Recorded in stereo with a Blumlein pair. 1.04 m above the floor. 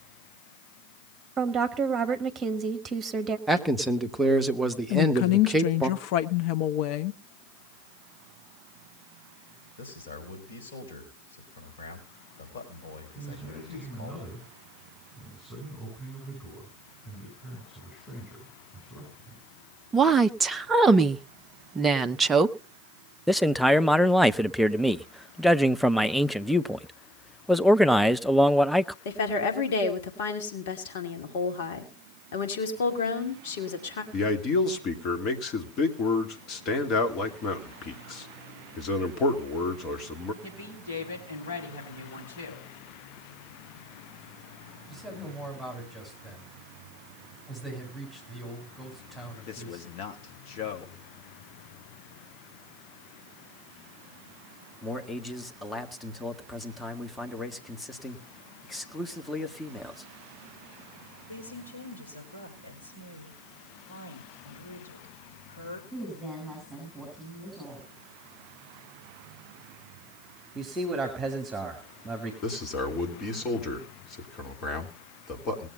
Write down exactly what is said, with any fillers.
From Doctor Robert Mackenzie to Sir Derek Atkinson declares it was the and end the of the Cape stranger frightened him away. This is our would-be soldier, said Colonel Graham. The button boy is I noticed he's called. And the sudden opening of the door and the appearance of a stranger interrupted him. Why, Tommy, Nan choked. This entire modern life, it appeared to me, judging from my ancient viewpoint, was organized along what I... They fed her every day with the finest and best honey in the whole hive. And when she was full-grown, she was a child. The ideal speaker makes his big words stand out like mountain peaks. His unimportant words are submerged. Hippie, David, and Reddy have a new one, too. He said no more about it just then, as they had reached the old ghost town of This Lucy. Was not Joe. More ages elapsed until at the present time we find a race consisting exclusively of females. Easy changes are rough and smooth, fine and rigid. Her who is then less than fourteen years old. You see what our peasants are, Maverick. This is our would-be soldier, said Colonel Graham. The button.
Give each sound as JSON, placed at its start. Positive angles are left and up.
{"t": 1.4, "sound": "a woman speaking", "azimuth_deg": -25, "distance_m": 1.5}
{"t": 3.5, "sound": "a man speaking", "azimuth_deg": -5, "distance_m": 1.4}
{"t": 4.9, "sound": "a woman speaking", "azimuth_deg": 45, "distance_m": 0.8}
{"t": 9.8, "sound": "a man speaking", "azimuth_deg": 65, "distance_m": 4.5}
{"t": 13.2, "sound": "a man speaking", "azimuth_deg": 5, "distance_m": 8.5}
{"t": 19.9, "sound": "a woman speaking", "azimuth_deg": -15, "distance_m": 0.6}
{"t": 23.3, "sound": "a man speaking", "azimuth_deg": 0, "distance_m": 0.5}
{"t": 29.1, "sound": "a woman speaking", "azimuth_deg": 50, "distance_m": 2.5}
{"t": 34.1, "sound": "a man speaking", "azimuth_deg": 30, "distance_m": 2.5}
{"t": 40.4, "sound": "a woman speaking", "azimuth_deg": 55, "distance_m": 6.5}
{"t": 44.9, "sound": "a man speaking", "azimuth_deg": 5, "distance_m": 9.5}
{"t": 49.5, "sound": "a man speaking", "azimuth_deg": 45, "distance_m": 1.9}
{"t": 54.8, "sound": "a man speaking", "azimuth_deg": 10, "distance_m": 1.6}
{"t": 61.3, "sound": "a woman speaking", "azimuth_deg": 70, "distance_m": 5.0}
{"t": 65.9, "sound": "a woman speaking", "azimuth_deg": -5, "distance_m": 6.5}
{"t": 70.5, "sound": "a man speaking", "azimuth_deg": -15, "distance_m": 2.5}
{"t": 72.4, "sound": "a man speaking", "azimuth_deg": 30, "distance_m": 3.5}